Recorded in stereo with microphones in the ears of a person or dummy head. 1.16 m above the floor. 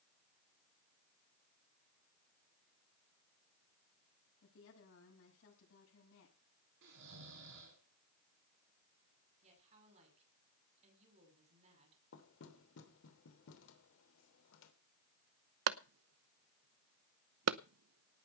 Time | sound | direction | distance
4.4 | a woman speaking | 75° left (ahead or behind) | 8 m
6.8 | snoring | 55° right (ahead or behind) | 3.5 m
9.4 | a woman speaking | 45° right (ahead or behind) | 7 m
12.1 | knocking | 75° left (ahead or behind) | 3 m
15.7 | a clap | 70° right (ahead or behind) | 0.7 m